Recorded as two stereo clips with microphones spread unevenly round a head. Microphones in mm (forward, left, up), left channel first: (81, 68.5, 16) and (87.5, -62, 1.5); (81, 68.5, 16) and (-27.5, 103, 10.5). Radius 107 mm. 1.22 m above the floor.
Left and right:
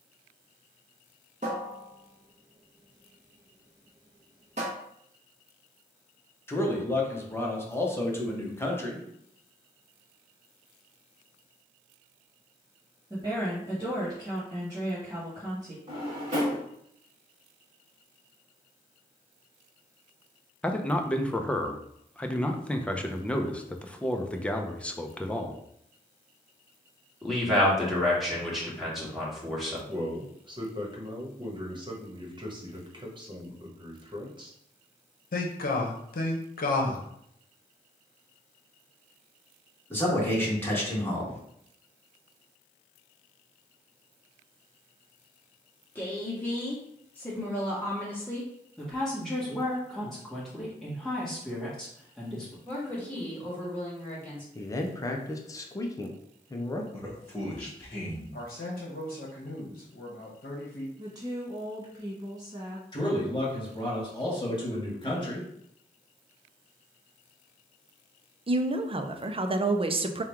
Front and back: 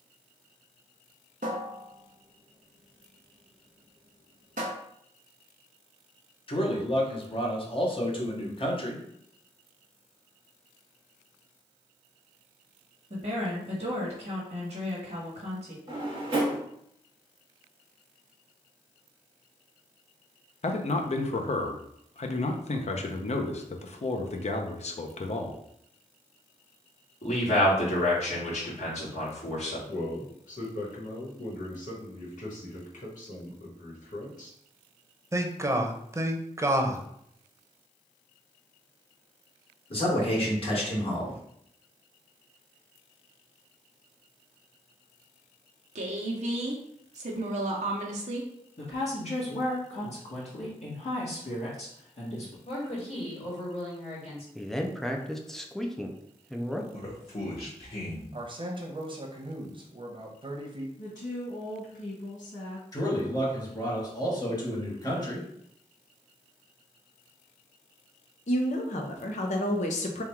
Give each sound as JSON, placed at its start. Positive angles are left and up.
{"t": 1.4, "sound": "a cupboard door", "azimuth_deg": -150, "distance_m": 0.6}
{"t": 6.5, "sound": "a man speaking", "azimuth_deg": 20, "distance_m": 1.1}
{"t": 13.1, "sound": "a woman speaking", "azimuth_deg": -155, "distance_m": 1.1}
{"t": 15.9, "sound": "a drawer", "azimuth_deg": -140, "distance_m": 1.2}
{"t": 20.6, "sound": "a man speaking", "azimuth_deg": 10, "distance_m": 0.7}
{"t": 27.2, "sound": "a man speaking", "azimuth_deg": 0, "distance_m": 1.9}
{"t": 29.9, "sound": "a man speaking", "azimuth_deg": -30, "distance_m": 1.3}
{"t": 35.3, "sound": "a man speaking", "azimuth_deg": 95, "distance_m": 0.8}
{"t": 39.9, "sound": "a man speaking", "azimuth_deg": 20, "distance_m": 1.9}
{"t": 46.0, "sound": "a woman speaking", "azimuth_deg": 175, "distance_m": 0.8}
{"t": 48.8, "sound": "a woman speaking", "azimuth_deg": 5, "distance_m": 1.5}
{"t": 52.6, "sound": "a woman speaking", "azimuth_deg": 15, "distance_m": 1.9}
{"t": 54.5, "sound": "a man speaking", "azimuth_deg": 70, "distance_m": 0.5}
{"t": 56.9, "sound": "a man speaking", "azimuth_deg": 20, "distance_m": 1.4}
{"t": 58.3, "sound": "a man speaking", "azimuth_deg": 125, "distance_m": 0.8}
{"t": 61.0, "sound": "a woman speaking", "azimuth_deg": -25, "distance_m": 1.7}
{"t": 62.9, "sound": "a man speaking", "azimuth_deg": 35, "distance_m": 2.0}
{"t": 68.5, "sound": "a woman speaking", "azimuth_deg": -45, "distance_m": 0.5}